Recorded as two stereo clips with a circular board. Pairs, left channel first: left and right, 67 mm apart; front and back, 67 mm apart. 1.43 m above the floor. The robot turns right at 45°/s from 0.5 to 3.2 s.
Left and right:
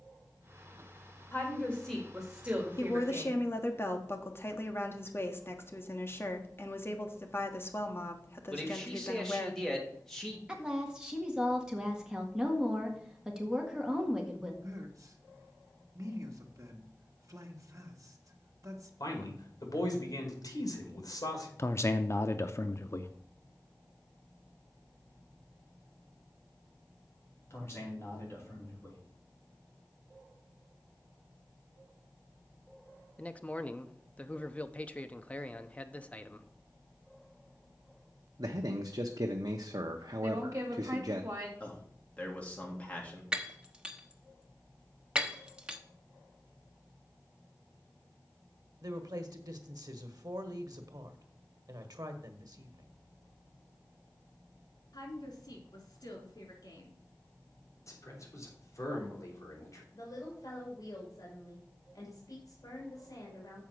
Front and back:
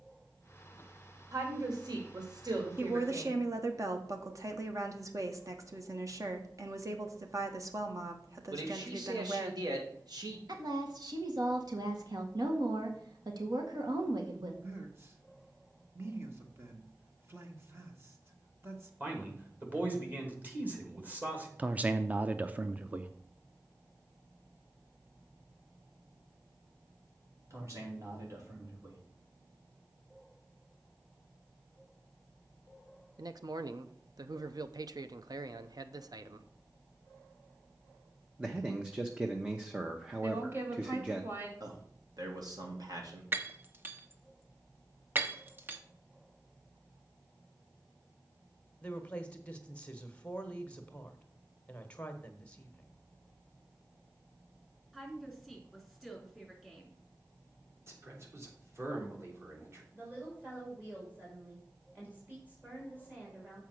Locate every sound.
1.3 s a woman speaking: 145° left, 1.8 m; by 3.5 s 130° right, 1.8 m
2.8 s a woman speaking: 125° left, 1.2 m; by 9.5 s 145° left, 1.2 m
8.5 s a man speaking: 175° left, 2 m
10.5 s a woman speaking: 170° right, 1.8 m
14.6 s a man speaking: 130° right, 1.5 m
19.0 s a man speaking: 115° left, 2 m
21.6 s a man speaking: 120° left, 0.5 m
27.5 s a man speaking: 140° left, 3 m
33.2 s a man speaking: 160° left, 0.6 m
38.4 s a man speaking: 105° right, 0.8 m
40.2 s a woman speaking: 130° right, 2 m
41.6 s a man speaking: 160° left, 2 m
43.3 s breaking glass: 155° right, 0.8 m
48.8 s a woman speaking: 70° right, 1.2 m
54.9 s a woman speaking: 100° left, 3 m
57.9 s a man speaking: 130° left, 3 m
59.9 s a woman speaking: 115° left, 2.5 m